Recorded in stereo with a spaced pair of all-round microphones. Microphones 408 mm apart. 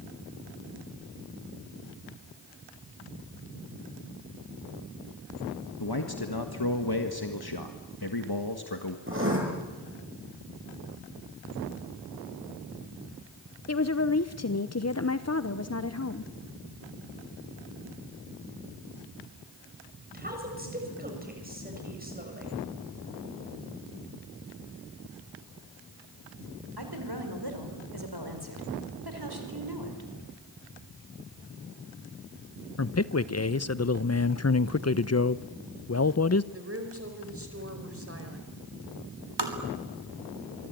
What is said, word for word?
The Whites did not throw away a single shot. Every ball struck a... It was a relief to me to hear that my father was not at home. Thousands difficulties, said Eve slowly. I've been growing a little, Isabel answered. But how should you know it? From Pickwick, eh? Said the little man, turning quickly to Job. Well, what is... The rooms over the store were silent.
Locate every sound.
5.8 s a man speaking: 65° left (ahead or behind), 1.7 m
9.1 s writing: 30° right (ahead or behind), 7 m
13.7 s a woman speaking: 40° left (ahead or behind), 0.7 m
20.1 s a woman speaking: 20° right (ahead or behind), 7.5 m
26.8 s a woman speaking: 65° right (ahead or behind), 5 m
32.8 s a man speaking: 40° left (ahead or behind), 0.6 m
36.5 s a woman speaking: 35° right (ahead or behind), 4.5 m
39.4 s tapping: 75° right (ahead or behind), 3.5 m